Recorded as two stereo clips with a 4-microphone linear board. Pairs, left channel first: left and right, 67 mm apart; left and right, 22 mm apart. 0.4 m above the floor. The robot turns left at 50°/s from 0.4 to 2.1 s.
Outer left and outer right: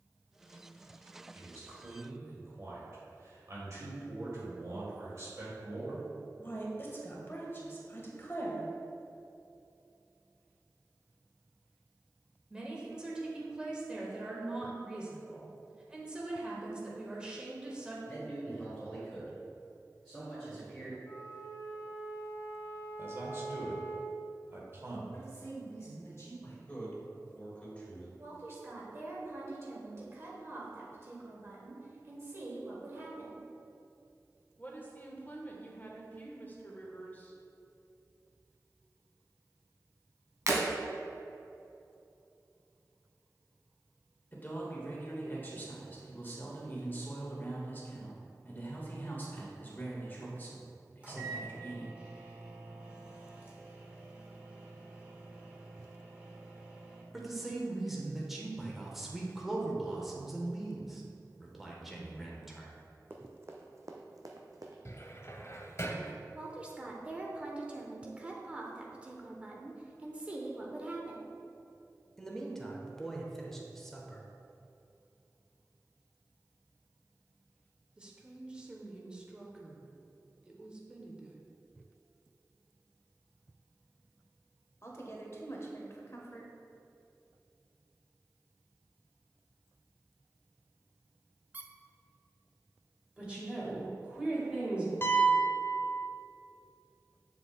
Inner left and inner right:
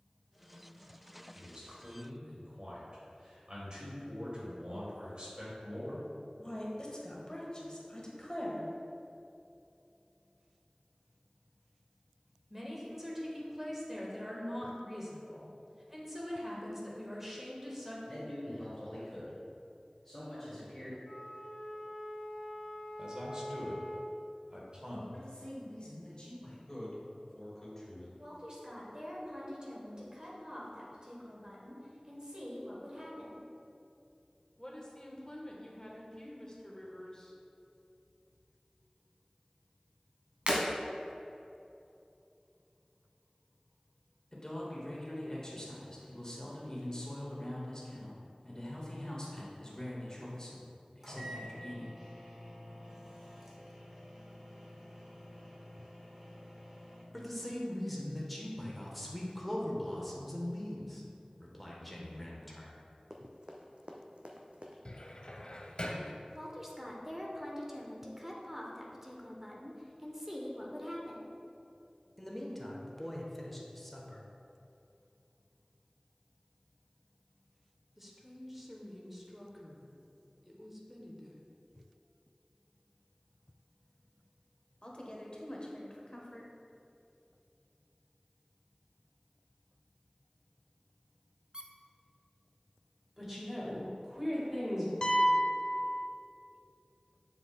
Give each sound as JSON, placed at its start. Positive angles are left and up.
{"t": 1.4, "sound": "a man speaking", "azimuth_deg": -70, "distance_m": 1.8}
{"t": 6.4, "sound": "a woman speaking", "side_deg": 35, "distance_m": 1.4}
{"t": 12.5, "sound": "a woman speaking", "side_deg": -15, "distance_m": 1.3}
{"t": 18.1, "sound": "a man speaking", "side_deg": 0, "distance_m": 1.7}
{"t": 21.0, "sound": "a flute", "side_deg": 55, "distance_m": 1.0}
{"t": 23.0, "sound": "a man speaking", "side_deg": -35, "distance_m": 1.1}
{"t": 25.1, "sound": "a man speaking", "side_deg": 45, "distance_m": 1.9}
{"t": 26.7, "sound": "a man speaking", "side_deg": 20, "distance_m": 2.0}
{"t": 28.2, "sound": "a woman speaking", "side_deg": -40, "distance_m": 1.6}
{"t": 34.6, "sound": "a woman speaking", "side_deg": 30, "distance_m": 1.0}
{"t": 40.5, "sound": "breaking glass", "side_deg": -55, "distance_m": 1.2}
{"t": 44.3, "sound": "a man speaking", "side_deg": 30, "distance_m": 1.3}
{"t": 51.0, "sound": "a microwave", "side_deg": -15, "distance_m": 1.1}
{"t": 57.1, "sound": "a man speaking", "side_deg": 0, "distance_m": 1.0}
{"t": 63.1, "sound": "running footsteps", "side_deg": -35, "distance_m": 0.9}
{"t": 64.8, "sound": "a cupboard door", "side_deg": 45, "distance_m": 0.5}
{"t": 66.3, "sound": "a woman speaking", "side_deg": -15, "distance_m": 0.8}
{"t": 72.2, "sound": "a man speaking", "side_deg": 5, "distance_m": 0.9}
{"t": 78.0, "sound": "a woman speaking", "side_deg": -15, "distance_m": 0.9}
{"t": 84.8, "sound": "a woman speaking", "side_deg": 45, "distance_m": 1.1}
{"t": 91.5, "sound": "a squeak", "side_deg": -30, "distance_m": 0.5}
{"t": 93.2, "sound": "a woman speaking", "side_deg": -15, "distance_m": 1.9}
{"t": 95.0, "sound": "a piano", "side_deg": 35, "distance_m": 0.6}